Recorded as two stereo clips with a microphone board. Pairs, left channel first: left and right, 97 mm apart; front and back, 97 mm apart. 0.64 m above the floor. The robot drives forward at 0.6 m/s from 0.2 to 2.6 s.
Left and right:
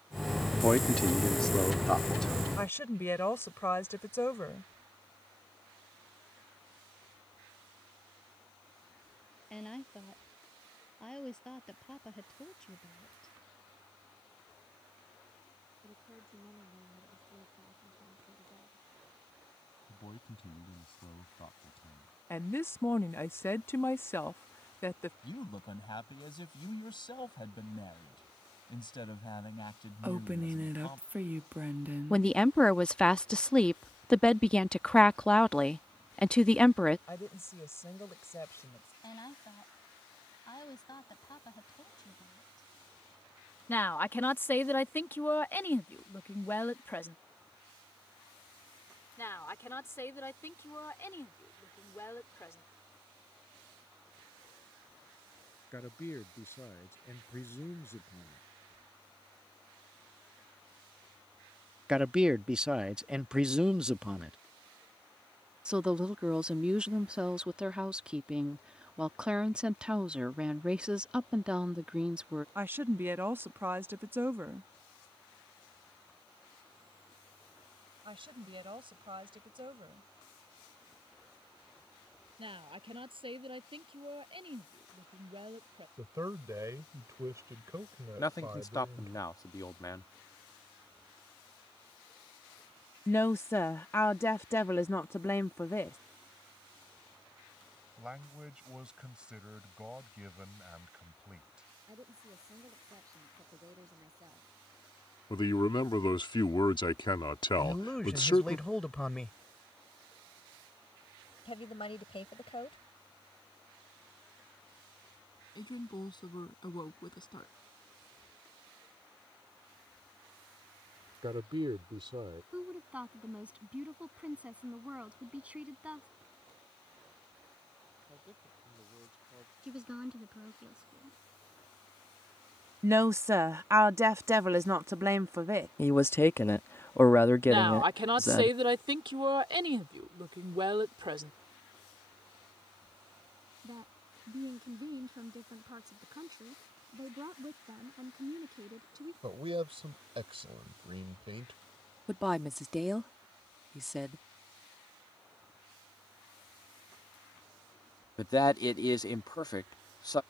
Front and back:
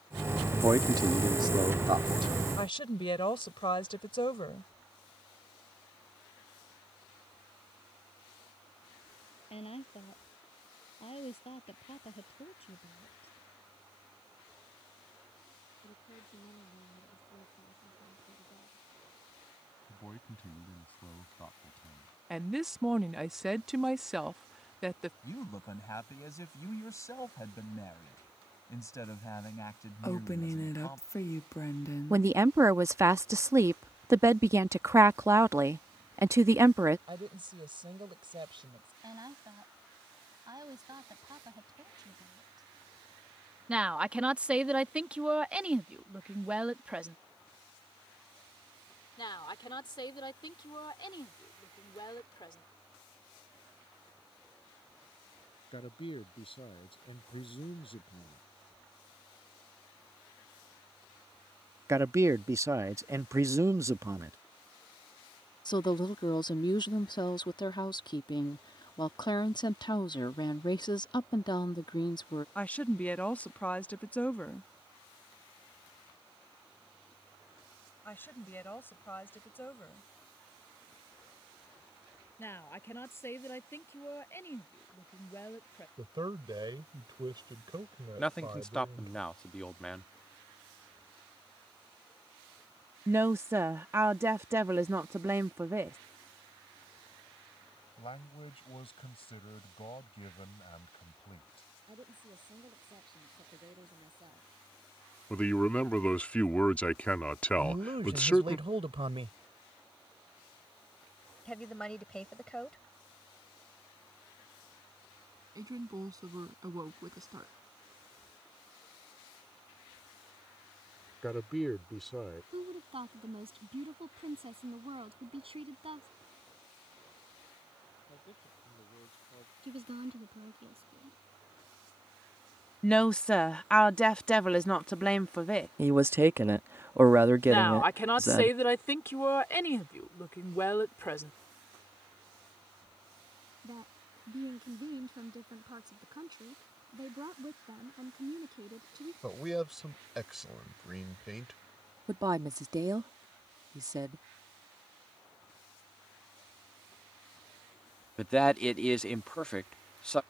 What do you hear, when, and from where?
0.5 s a man speaking: 165° left; by 2.5 s 175° left
2.6 s a woman speaking: 25° left
9.5 s a woman speaking: 10° left
15.8 s a woman speaking: 10° left
19.9 s a man speaking: 75° left
22.3 s a woman speaking: 100° left
25.2 s a man speaking: 55° left
30.0 s a woman speaking: 35° right
32.1 s a woman speaking: 160° left
37.1 s a woman speaking: 150° left
39.0 s a woman speaking: 135° left
43.7 s a woman speaking: 120° left
49.2 s a woman speaking: 30° left
55.7 s a man speaking: 25° left
61.9 s a man speaking: 160° right
65.7 s a woman speaking: 15° right
72.5 s a woman speaking: 60° right
78.0 s a woman speaking: 70° right
82.4 s a woman speaking: 65° right
86.0 s a man speaking: 145° right
88.2 s a man speaking: 75° left
93.1 s a woman speaking: 135° left
98.0 s a man speaking: 10° right
101.9 s a woman speaking: 140° right
105.3 s a man speaking: 75° left
107.6 s a man speaking: 170° left
111.5 s a woman speaking: 80° left
115.5 s a woman speaking: 130° left
121.2 s a man speaking: 90° right
122.5 s a woman speaking: 165° right
128.1 s a man speaking: 10° right
129.6 s a woman speaking: 170° right
132.8 s a woman speaking: 75° right
135.8 s a man speaking: 135° left
137.5 s a woman speaking: 65° right
143.6 s a woman speaking: 135° right
149.2 s a man speaking: 95° right
152.1 s a woman speaking: 175° right
158.2 s a man speaking: 80° left